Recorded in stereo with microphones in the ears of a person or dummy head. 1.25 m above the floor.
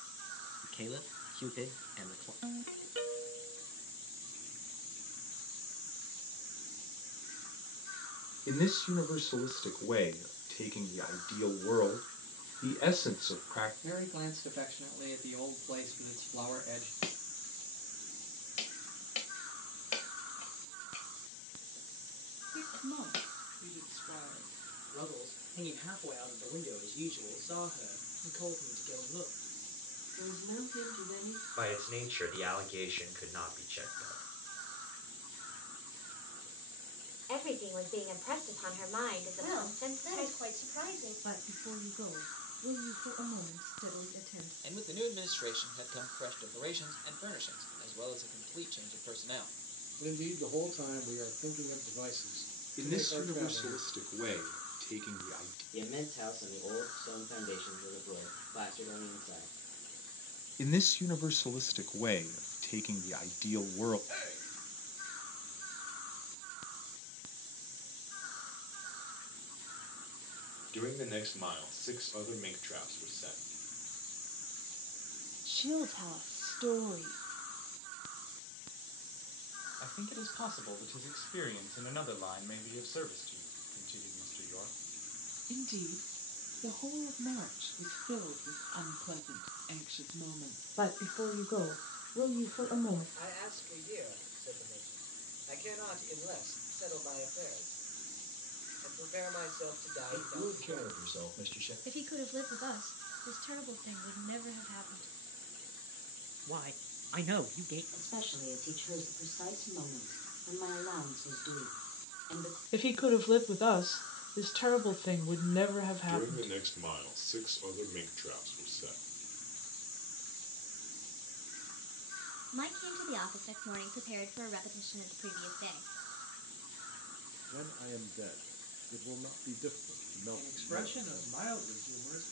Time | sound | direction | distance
0.6 | a man speaking | centre (ahead or behind) | 1.1 m
2.4 | a ringtone | 75° right (ahead or behind) | 1.2 m
8.5 | a man speaking | 25° left (ahead or behind) | 1.3 m
13.8 | a man speaking | 70° right (ahead or behind) | 2.5 m
17.0 | chopping | 40° left (ahead or behind) | 1.0 m
22.5 | a woman speaking | 75° right (ahead or behind) | 1.6 m
24.9 | a man speaking | 25° right (ahead or behind) | 4 m
30.2 | a woman speaking | 20° right (ahead or behind) | 3 m
31.6 | a man speaking | 5° right (ahead or behind) | 4.5 m
37.3 | a woman speaking | 5° left (ahead or behind) | 3.5 m
39.4 | a woman speaking | 60° right (ahead or behind) | 4 m
41.2 | a woman speaking | 80° right | 2.0 m
44.6 | a man speaking | 30° right (ahead or behind) | 1.5 m
50.0 | a man speaking | 55° right (ahead or behind) | 2 m
52.8 | a man speaking | 25° right (ahead or behind) | 3 m
55.7 | a man speaking | 35° left (ahead or behind) | 3.5 m
60.6 | a man speaking | 15° left (ahead or behind) | 0.7 m
64.1 | a man speaking | centre (ahead or behind) | 2 m
70.7 | a man speaking | centre (ahead or behind) | 3 m
75.5 | a woman speaking | 25° right (ahead or behind) | 0.9 m
79.8 | a man speaking | 25° left (ahead or behind) | 1.7 m
85.5 | a woman speaking | 30° right (ahead or behind) | 2 m
90.8 | a woman speaking | 20° left (ahead or behind) | 1.2 m
93.2 | a man speaking | 50° right (ahead or behind) | 5 m
100.1 | a man speaking | 55° right (ahead or behind) | 4.5 m
101.8 | a woman speaking | 60° right (ahead or behind) | 1.2 m
106.5 | a man speaking | 50° right (ahead or behind) | 0.6 m
107.9 | a woman speaking | 10° left (ahead or behind) | 2 m
112.7 | a woman speaking | 30° left (ahead or behind) | 0.9 m
116.1 | a man speaking | 45° right (ahead or behind) | 2.5 m
122.5 | a woman speaking | 55° right (ahead or behind) | 1.2 m
127.5 | a man speaking | 50° right (ahead or behind) | 0.8 m
130.4 | a man speaking | 65° right (ahead or behind) | 2.5 m